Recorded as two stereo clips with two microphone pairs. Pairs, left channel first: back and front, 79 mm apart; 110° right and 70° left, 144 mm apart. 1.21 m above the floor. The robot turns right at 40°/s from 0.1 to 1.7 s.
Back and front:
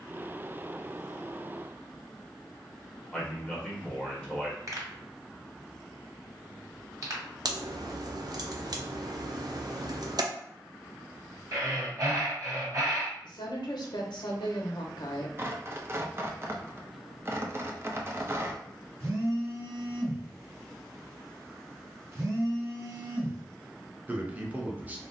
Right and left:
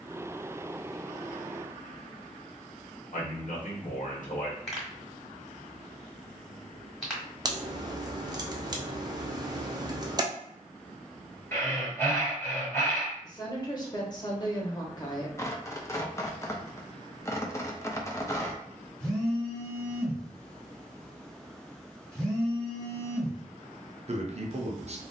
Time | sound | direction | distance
3.1 | a man speaking | 105° right | 1.2 m
4.7 | a pop | 20° right | 1.4 m
7.5 | a crack | 10° left | 0.6 m
11.5 | breathing | 35° right | 1.4 m
13.2 | a woman speaking | 170° right | 1.0 m
15.4 | tearing paper | 45° right | 0.5 m
19.0 | a phone buzzing | 30° right | 1.2 m
24.1 | a man speaking | 65° left | 0.7 m